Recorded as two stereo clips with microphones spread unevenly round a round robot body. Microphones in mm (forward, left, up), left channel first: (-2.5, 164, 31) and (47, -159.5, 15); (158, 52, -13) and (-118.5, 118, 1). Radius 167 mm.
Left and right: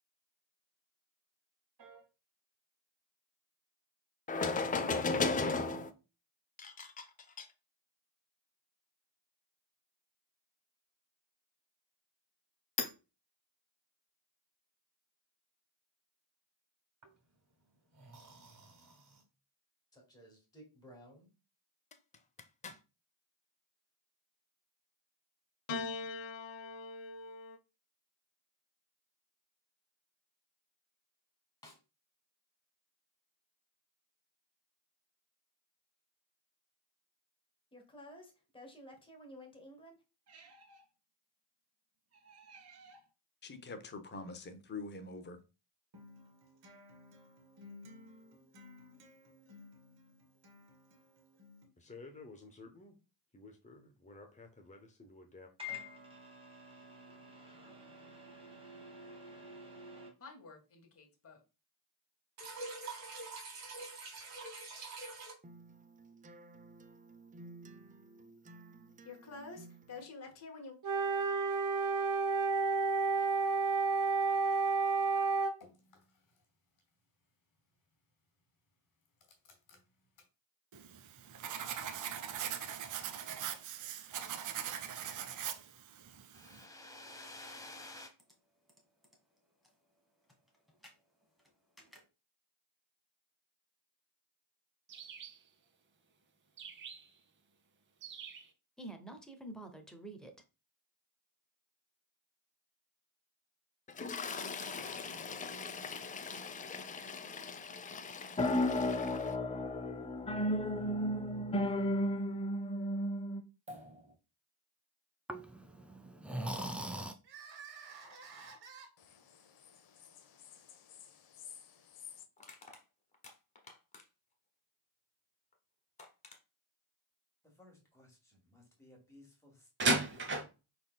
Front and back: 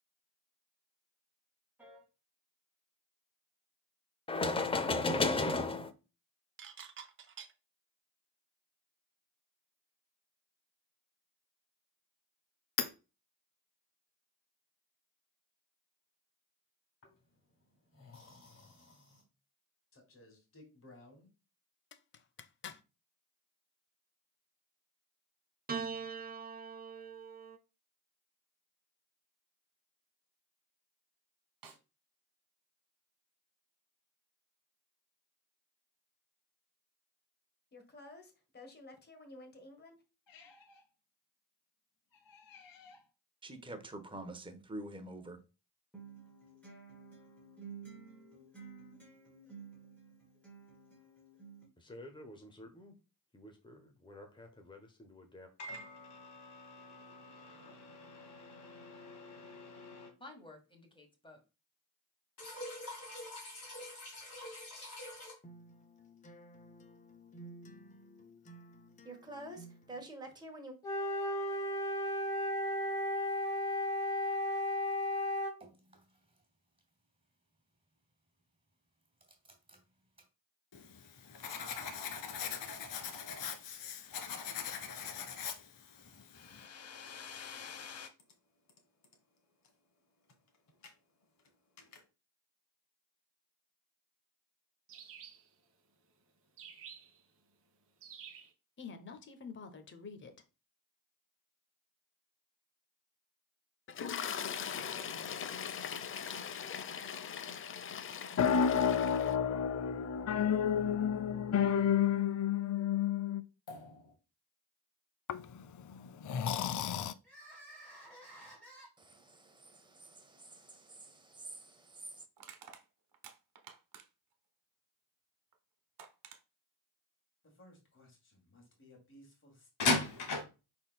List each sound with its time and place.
1.8 s a piano: 105° right, 2 m
4.3 s knocking: 40° left, 0.6 m
6.6 s dishes clattering: 155° left, 0.7 m
12.8 s hammering: 30° left, 1.0 m
17.0 s snoring: 55° right, 3 m
19.9 s a man speaking: 20° left, 3 m
21.9 s a zipper: 30° left, 0.6 m
25.7 s a piano: 105° left, 0.8 m
31.6 s a snare drum: straight behind, 1.3 m
37.7 s a woman speaking: 25° left, 1.7 m
40.3 s a squeak: 35° right, 1.0 m
43.4 s a man speaking: 110° left, 0.9 m
45.9 s a guitar: 100° right, 1.9 m
51.8 s a man speaking: 40° left, 1.0 m
55.6 s a microwave: 10° right, 1.7 m
60.2 s a woman speaking: 55° left, 1.8 m
62.4 s dripping: 55° right, 3 m
65.4 s a guitar: 45° right, 0.5 m
69.0 s a woman speaking: 95° left, 1.5 m
70.8 s a flute: 90° right, 1.3 m
75.6 s dripping: 100° left, 2.5 m
80.7 s writing: 45° right, 0.8 m
86.3 s a hair dryer: 20° left, 1.0 m
88.2 s typing on a keyboard: 10° left, 1.6 m
94.9 s a bird: 140° right, 0.7 m
98.8 s a woman speaking: 10° left, 1.1 m
103.9 s a toilet flushing: 30° left, 0.6 m
108.4 s a piano: 25° left, 0.5 m
113.7 s a pop: 10° right, 2 m
115.3 s snoring: 5° left, 0.6 m
117.2 s crying: 100° right, 1.9 m
119.0 s a bird: 90° left, 0.9 m
122.4 s crushing: 170° left, 1.1 m
127.4 s a man speaking: 15° left, 2.5 m
129.8 s a door slam: 30° right, 1.6 m